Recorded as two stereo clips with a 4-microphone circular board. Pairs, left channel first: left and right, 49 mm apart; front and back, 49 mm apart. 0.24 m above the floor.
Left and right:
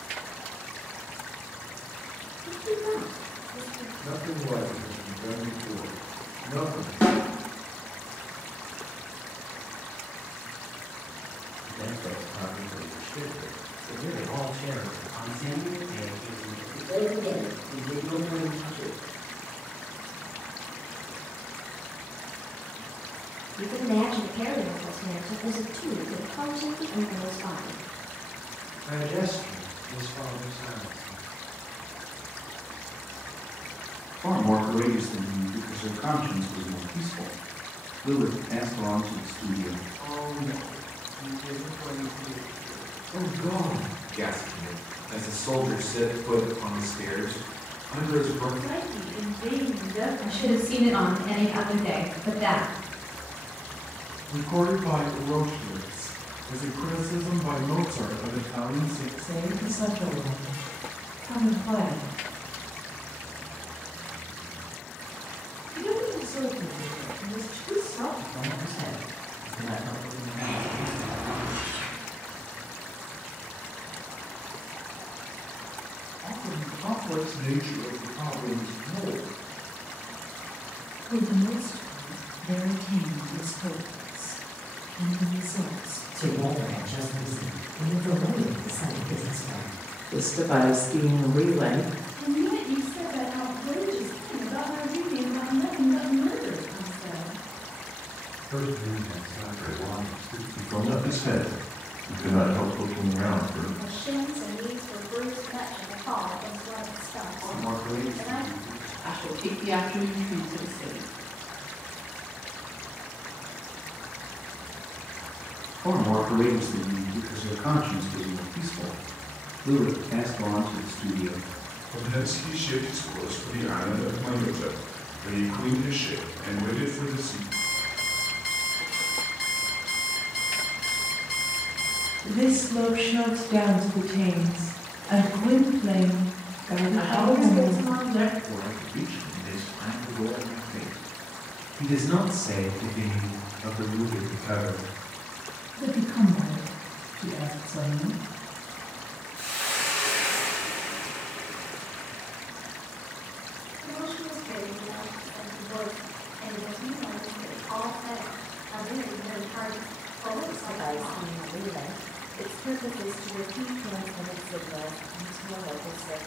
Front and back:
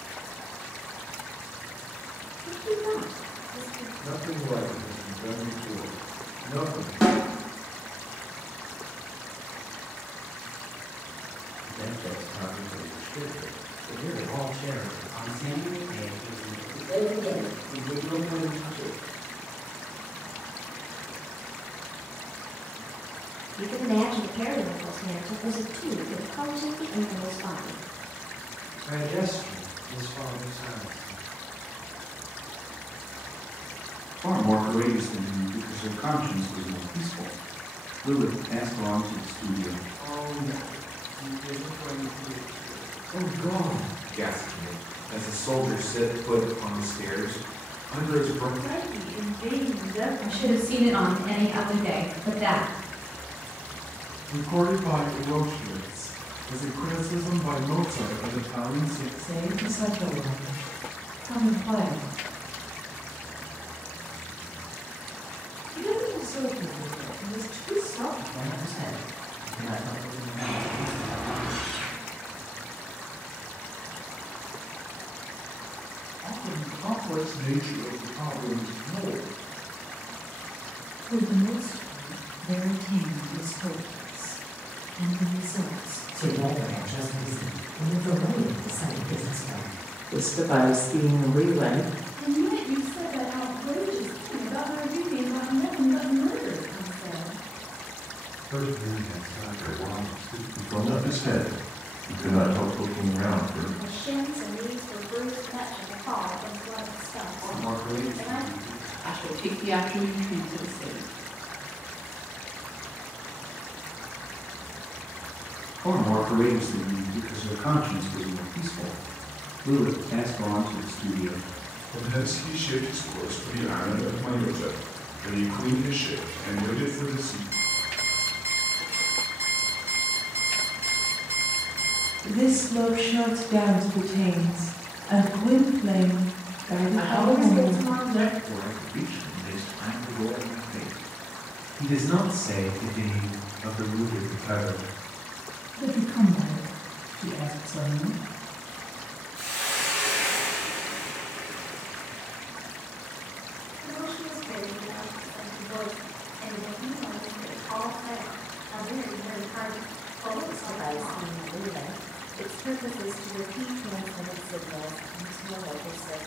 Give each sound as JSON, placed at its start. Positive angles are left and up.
{"t": 2.5, "sound": "a woman speaking", "azimuth_deg": 40, "distance_m": 1.5}
{"t": 4.0, "sound": "a man speaking", "azimuth_deg": 80, "distance_m": 1.7}
{"t": 7.0, "sound": "a snare drum", "azimuth_deg": 80, "distance_m": 1.0}
{"t": 11.7, "sound": "a man speaking", "azimuth_deg": 60, "distance_m": 1.9}
{"t": 15.1, "sound": "a man speaking", "azimuth_deg": 80, "distance_m": 1.7}
{"t": 16.7, "sound": "a man speaking", "azimuth_deg": 85, "distance_m": 1.3}
{"t": 23.6, "sound": "a woman speaking", "azimuth_deg": 55, "distance_m": 1.1}
{"t": 28.9, "sound": "a man speaking", "azimuth_deg": 75, "distance_m": 1.8}
{"t": 34.2, "sound": "a man speaking", "azimuth_deg": 80, "distance_m": 1.5}
{"t": 40.0, "sound": "a woman speaking", "azimuth_deg": 120, "distance_m": 1.4}
{"t": 43.1, "sound": "a man speaking", "azimuth_deg": 20, "distance_m": 1.5}
{"t": 48.6, "sound": "a woman speaking", "azimuth_deg": 40, "distance_m": 1.9}
{"t": 50.2, "sound": "a woman speaking", "azimuth_deg": 110, "distance_m": 1.2}
{"t": 54.3, "sound": "a man speaking", "azimuth_deg": -100, "distance_m": 1.0}
{"t": 59.2, "sound": "a woman speaking", "azimuth_deg": 90, "distance_m": 1.8}
{"t": 65.8, "sound": "a woman speaking", "azimuth_deg": 65, "distance_m": 1.9}
{"t": 68.2, "sound": "a man speaking", "azimuth_deg": -100, "distance_m": 1.0}
{"t": 70.4, "sound": "a whoosh", "azimuth_deg": -90, "distance_m": 1.0}
{"t": 76.2, "sound": "a man speaking", "azimuth_deg": 95, "distance_m": 1.1}
{"t": 81.1, "sound": "a woman speaking", "azimuth_deg": 60, "distance_m": 1.9}
{"t": 86.1, "sound": "a man speaking", "azimuth_deg": 10, "distance_m": 1.4}
{"t": 90.1, "sound": "a woman speaking", "azimuth_deg": 55, "distance_m": 1.2}
{"t": 92.2, "sound": "a woman speaking", "azimuth_deg": 20, "distance_m": 1.9}
{"t": 98.5, "sound": "a man speaking", "azimuth_deg": -80, "distance_m": 1.2}
{"t": 100.5, "sound": "a man speaking", "azimuth_deg": 55, "distance_m": 1.4}
{"t": 103.8, "sound": "a woman speaking", "azimuth_deg": 50, "distance_m": 1.3}
{"t": 107.4, "sound": "a man speaking", "azimuth_deg": 135, "distance_m": 1.2}
{"t": 109.0, "sound": "a woman speaking", "azimuth_deg": -30, "distance_m": 1.4}
{"t": 115.8, "sound": "a man speaking", "azimuth_deg": 5, "distance_m": 1.0}
{"t": 121.9, "sound": "a man speaking", "azimuth_deg": -25, "distance_m": 1.1}
{"t": 127.5, "sound": "an alarm clock", "azimuth_deg": -175, "distance_m": 0.8}
{"t": 132.2, "sound": "a woman speaking", "azimuth_deg": -120, "distance_m": 1.0}
{"t": 137.0, "sound": "a woman speaking", "azimuth_deg": -15, "distance_m": 1.4}
{"t": 138.4, "sound": "a man speaking", "azimuth_deg": 40, "distance_m": 1.8}
{"t": 141.8, "sound": "a man speaking", "azimuth_deg": 5, "distance_m": 1.2}
{"t": 145.8, "sound": "a woman speaking", "azimuth_deg": -70, "distance_m": 1.3}
{"t": 149.4, "sound": "a hiss", "azimuth_deg": 60, "distance_m": 1.7}
{"t": 153.8, "sound": "a woman speaking", "azimuth_deg": 40, "distance_m": 1.5}
{"t": 160.4, "sound": "a woman speaking", "azimuth_deg": -65, "distance_m": 1.6}